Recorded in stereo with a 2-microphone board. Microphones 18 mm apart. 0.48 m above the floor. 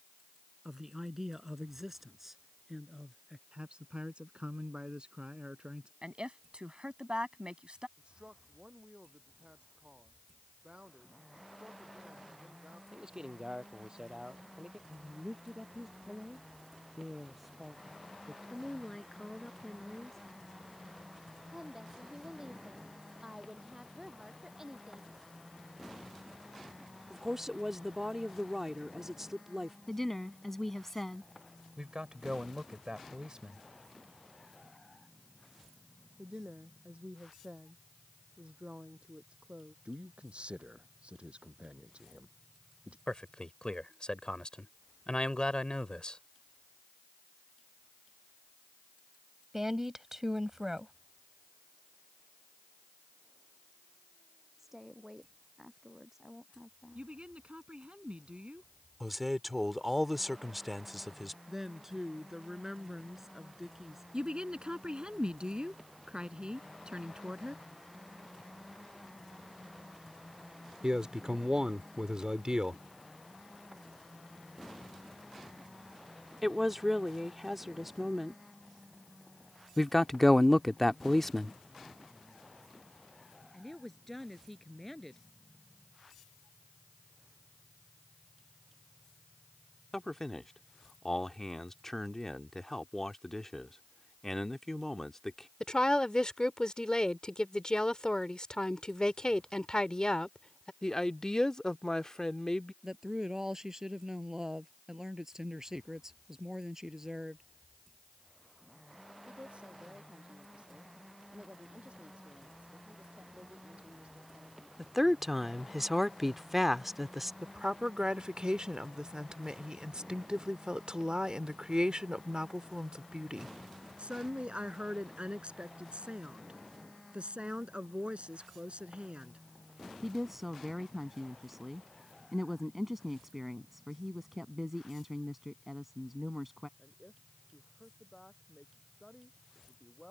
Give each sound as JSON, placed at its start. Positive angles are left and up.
{"t": 0.7, "sound": "a man speaking", "side_deg": -15}
{"t": 3.5, "sound": "a man speaking", "side_deg": -65}
{"t": 6.0, "sound": "a woman speaking", "side_deg": -60}
{"t": 8.0, "sound": "a man speaking", "side_deg": -60}
{"t": 12.9, "sound": "a man speaking", "side_deg": -40}
{"t": 14.9, "sound": "a woman speaking", "side_deg": -5}
{"t": 18.5, "sound": "a woman speaking", "side_deg": 20}
{"t": 21.5, "sound": "a woman speaking", "side_deg": -30}
{"t": 27.1, "sound": "a woman speaking", "side_deg": -20}
{"t": 29.9, "sound": "a woman speaking", "side_deg": 15}
{"t": 31.8, "sound": "a man speaking", "side_deg": -45}
{"t": 36.2, "sound": "a woman speaking", "side_deg": -70}
{"t": 39.9, "sound": "a man speaking", "side_deg": -75}
{"t": 43.1, "sound": "a man speaking", "side_deg": 55}
{"t": 49.5, "sound": "a woman speaking", "side_deg": -20}
{"t": 54.6, "sound": "a woman speaking", "side_deg": -15}
{"t": 57.0, "sound": "a woman speaking", "side_deg": -75}
{"t": 59.0, "sound": "a man speaking", "side_deg": -5}
{"t": 61.5, "sound": "a woman speaking", "side_deg": -15}
{"t": 64.1, "sound": "a woman speaking", "side_deg": -55}
{"t": 70.8, "sound": "a man speaking", "side_deg": -40}
{"t": 76.4, "sound": "a woman speaking", "side_deg": -10}
{"t": 79.8, "sound": "a man speaking", "side_deg": 15}
{"t": 83.5, "sound": "a woman speaking", "side_deg": 10}
{"t": 89.9, "sound": "a man speaking", "side_deg": 20}
{"t": 95.6, "sound": "a woman speaking", "side_deg": 45}
{"t": 100.8, "sound": "a woman speaking", "side_deg": 35}
{"t": 102.8, "sound": "a woman speaking", "side_deg": -30}
{"t": 109.3, "sound": "a woman speaking", "side_deg": -85}
{"t": 114.8, "sound": "a woman speaking", "side_deg": -10}
{"t": 117.4, "sound": "a woman speaking", "side_deg": -45}
{"t": 124.0, "sound": "a woman speaking", "side_deg": -80}
{"t": 130.0, "sound": "a woman speaking", "side_deg": -10}
{"t": 136.8, "sound": "a woman speaking", "side_deg": 25}